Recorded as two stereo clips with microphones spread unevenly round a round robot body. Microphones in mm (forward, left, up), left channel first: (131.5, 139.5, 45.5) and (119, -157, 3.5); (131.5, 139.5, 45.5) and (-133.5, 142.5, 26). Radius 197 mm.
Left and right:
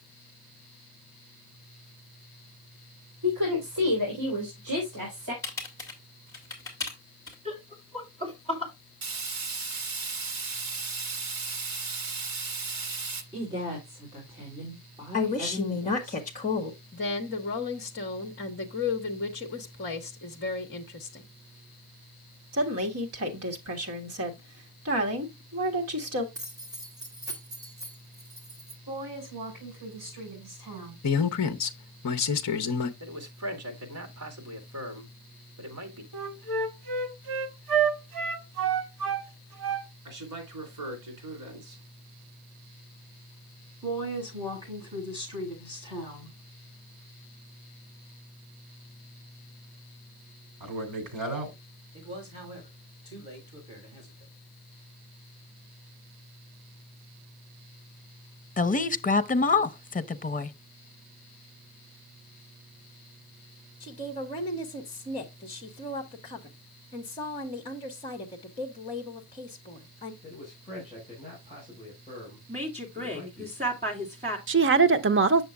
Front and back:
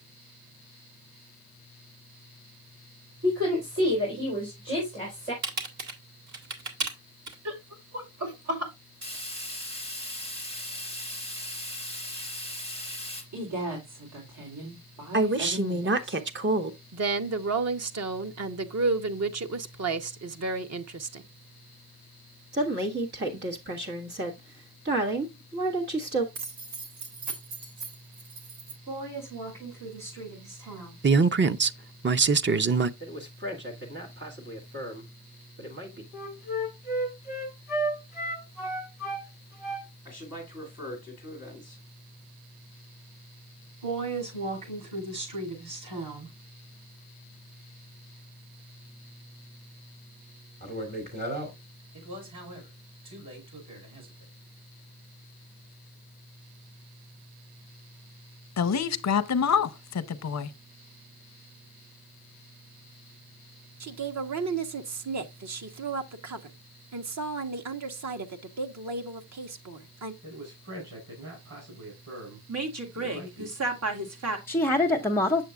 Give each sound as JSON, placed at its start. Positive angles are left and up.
{"t": 3.2, "sound": "a woman speaking", "azimuth_deg": -135, "distance_m": 3.0}
{"t": 5.4, "sound": "typing on a keyboard", "azimuth_deg": 170, "distance_m": 1.8}
{"t": 7.5, "sound": "laughter", "azimuth_deg": -160, "distance_m": 3.0}
{"t": 9.0, "sound": "frying", "azimuth_deg": -120, "distance_m": 1.4}
{"t": 13.3, "sound": "a woman speaking", "azimuth_deg": -170, "distance_m": 3.0}
{"t": 15.1, "sound": "a woman speaking", "azimuth_deg": 155, "distance_m": 1.1}
{"t": 16.9, "sound": "a woman speaking", "azimuth_deg": 155, "distance_m": 0.9}
{"t": 22.5, "sound": "a woman speaking", "azimuth_deg": -130, "distance_m": 1.5}
{"t": 26.4, "sound": "keys jangling", "azimuth_deg": -155, "distance_m": 1.6}
{"t": 28.9, "sound": "a woman speaking", "azimuth_deg": -140, "distance_m": 5.5}
{"t": 31.0, "sound": "a man speaking", "azimuth_deg": 130, "distance_m": 0.6}
{"t": 33.0, "sound": "a man speaking", "azimuth_deg": -130, "distance_m": 1.9}
{"t": 36.1, "sound": "a flute", "azimuth_deg": -95, "distance_m": 1.3}
{"t": 40.0, "sound": "a man speaking", "azimuth_deg": -105, "distance_m": 3.0}
{"t": 43.8, "sound": "a woman speaking", "azimuth_deg": -170, "distance_m": 7.0}
{"t": 50.6, "sound": "a man speaking", "azimuth_deg": -115, "distance_m": 3.0}
{"t": 51.9, "sound": "a man speaking", "azimuth_deg": -170, "distance_m": 5.5}
{"t": 58.6, "sound": "a woman speaking", "azimuth_deg": 20, "distance_m": 0.9}
{"t": 63.8, "sound": "a woman speaking", "azimuth_deg": 165, "distance_m": 1.2}
{"t": 70.2, "sound": "a man speaking", "azimuth_deg": 160, "distance_m": 5.0}
{"t": 72.5, "sound": "a woman speaking", "azimuth_deg": -160, "distance_m": 2.0}
{"t": 74.5, "sound": "a woman speaking", "azimuth_deg": -85, "distance_m": 0.7}